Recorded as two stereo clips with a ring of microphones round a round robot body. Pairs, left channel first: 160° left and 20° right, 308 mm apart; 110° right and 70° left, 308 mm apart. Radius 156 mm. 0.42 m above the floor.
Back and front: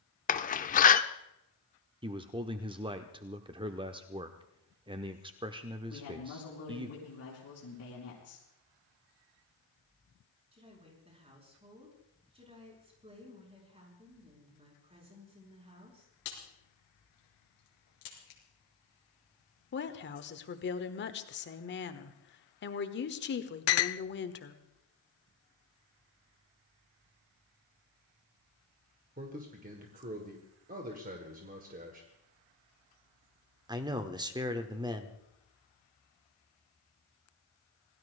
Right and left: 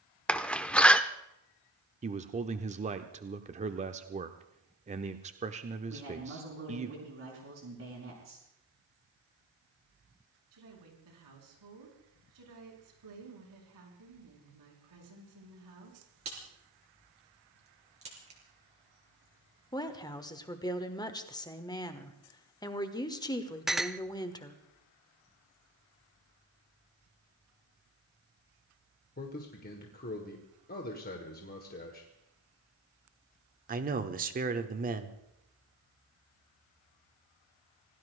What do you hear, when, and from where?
0.3 s a door slam: 165° left, 0.8 m
2.0 s a man speaking: 30° left, 0.9 m
5.9 s a man speaking: 115° left, 5.5 m
10.5 s a woman speaking: 50° left, 6 m
16.2 s a crack: 135° left, 4 m
19.7 s a woman speaking: straight behind, 1.4 m
23.7 s a clink: 155° left, 0.6 m
29.2 s a man speaking: 70° right, 1.8 m
33.7 s a man speaking: 40° left, 1.2 m